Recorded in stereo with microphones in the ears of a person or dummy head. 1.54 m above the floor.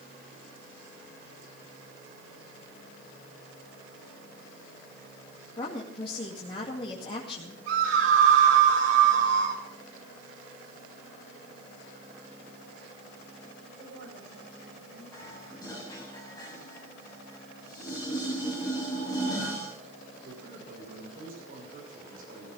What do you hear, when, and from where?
5.6 s a woman speaking: 30° left (ahead or behind), 2 m
7.7 s a scream: 80° right, 4 m
13.8 s a woman speaking: 70° right (ahead or behind), 7.5 m
15.1 s dishes clattering: 20° left (ahead or behind), 7.5 m
20.2 s a man speaking: 50° right (ahead or behind), 7 m